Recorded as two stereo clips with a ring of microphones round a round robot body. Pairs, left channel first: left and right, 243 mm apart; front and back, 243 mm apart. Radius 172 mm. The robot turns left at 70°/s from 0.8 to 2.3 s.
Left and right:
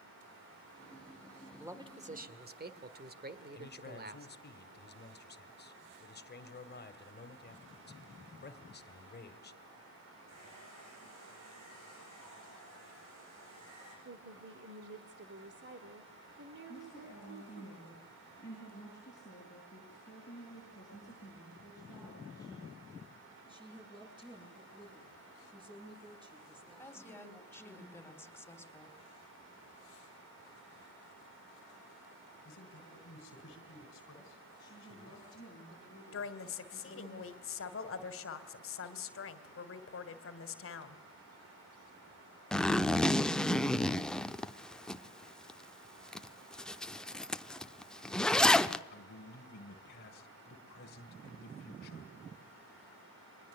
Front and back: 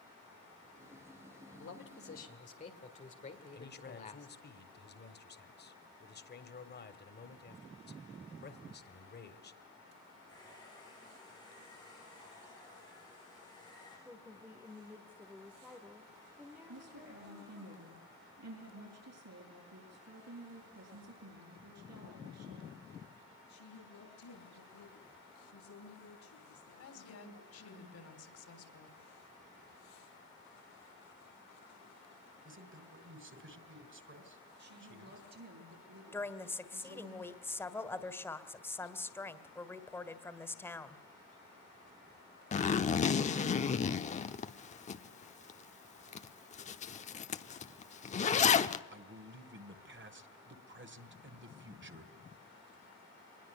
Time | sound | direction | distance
1.5 | a man speaking | 5° right | 1.9 m
3.5 | a man speaking | 45° left | 2 m
10.3 | a hair dryer | 90° right | 7.5 m
14.1 | a woman speaking | 100° right | 1.5 m
16.7 | a woman speaking | 170° left | 6 m
23.5 | a woman speaking | 20° right | 8.5 m
26.8 | a woman speaking | 10° left | 3.5 m
32.5 | a man speaking | 145° left | 3.5 m
34.6 | a woman speaking | 170° left | 6 m
36.1 | a woman speaking | 80° left | 2 m
42.5 | a zipper | 5° left | 0.8 m
48.9 | a man speaking | 145° left | 1.8 m